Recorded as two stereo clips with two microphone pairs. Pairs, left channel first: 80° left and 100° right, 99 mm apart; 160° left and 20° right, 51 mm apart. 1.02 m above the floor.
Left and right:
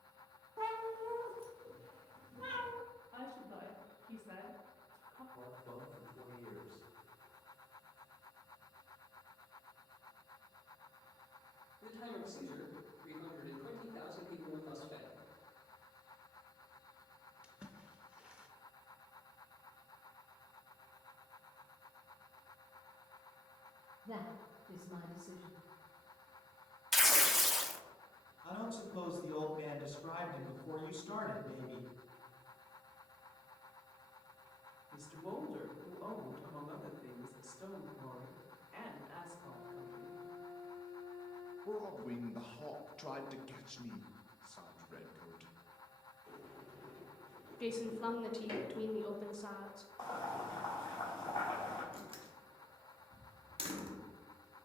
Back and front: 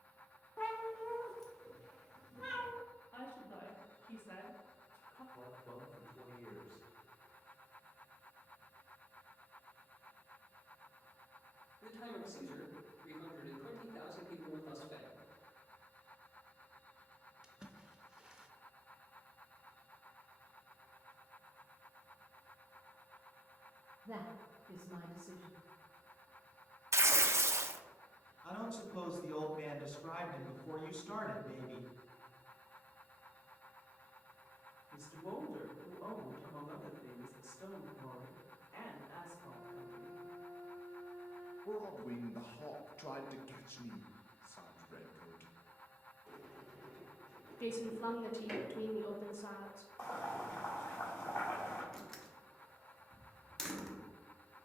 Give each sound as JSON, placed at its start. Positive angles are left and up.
{"t": 0.6, "sound": "a cat meowing", "azimuth_deg": -145, "distance_m": 1.1}
{"t": 3.1, "sound": "a woman speaking", "azimuth_deg": -155, "distance_m": 1.3}
{"t": 5.3, "sound": "a man speaking", "azimuth_deg": 125, "distance_m": 2.5}
{"t": 11.8, "sound": "a man speaking", "azimuth_deg": 135, "distance_m": 2.5}
{"t": 17.4, "sound": "a splash", "azimuth_deg": -55, "distance_m": 0.7}
{"t": 24.1, "sound": "a woman speaking", "azimuth_deg": -55, "distance_m": 0.8}
{"t": 26.9, "sound": "tearing paper", "azimuth_deg": -15, "distance_m": 0.5}
{"t": 28.4, "sound": "a man speaking", "azimuth_deg": 95, "distance_m": 1.8}
{"t": 34.9, "sound": "a woman speaking", "azimuth_deg": 170, "distance_m": 1.9}
{"t": 39.4, "sound": "a flute", "azimuth_deg": -65, "distance_m": 2.5}
{"t": 41.6, "sound": "a man speaking", "azimuth_deg": 160, "distance_m": 0.9}
{"t": 46.3, "sound": "a sliding door", "azimuth_deg": -110, "distance_m": 2.5}
{"t": 47.6, "sound": "a woman speaking", "azimuth_deg": 160, "distance_m": 1.2}
{"t": 50.0, "sound": "boiling", "azimuth_deg": 125, "distance_m": 2.0}
{"t": 51.9, "sound": "a door slam", "azimuth_deg": -115, "distance_m": 1.1}